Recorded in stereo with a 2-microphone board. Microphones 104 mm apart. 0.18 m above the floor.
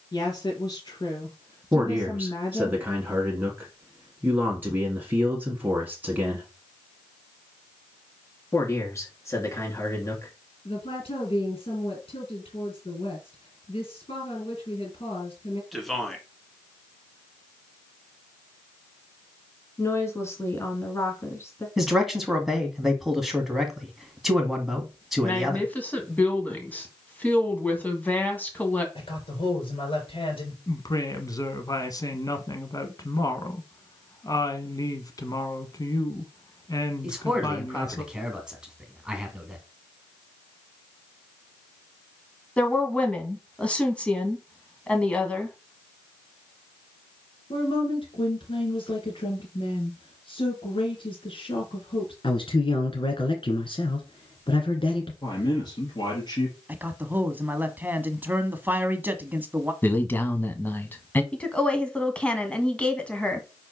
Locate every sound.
0.1 s a woman speaking: 45° left (ahead or behind), 2 m
1.7 s a man speaking: 15° right (ahead or behind), 1.4 m
8.5 s a man speaking: 30° left (ahead or behind), 2.5 m
10.7 s a woman speaking: 60° left (ahead or behind), 4 m
15.7 s a man speaking: centre (ahead or behind), 1.9 m
19.8 s a woman speaking: 25° left (ahead or behind), 1.6 m
21.8 s a man speaking: 5° right (ahead or behind), 1.6 m
25.2 s a woman speaking: 15° left (ahead or behind), 1.5 m
28.9 s a man speaking: 60° left (ahead or behind), 3.5 m
30.7 s a woman speaking: 35° left (ahead or behind), 1.3 m
37.0 s a man speaking: 10° right (ahead or behind), 1.5 m
42.6 s a woman speaking: 10° left (ahead or behind), 1.5 m
47.5 s a woman speaking: 55° left (ahead or behind), 2 m
52.2 s a man speaking: 55° left (ahead or behind), 1.8 m
55.2 s a man speaking: 50° left (ahead or behind), 2.5 m
56.7 s a man speaking: 20° right (ahead or behind), 1.0 m
59.8 s a man speaking: 20° left (ahead or behind), 1.0 m
61.3 s a woman speaking: 10° left (ahead or behind), 1.4 m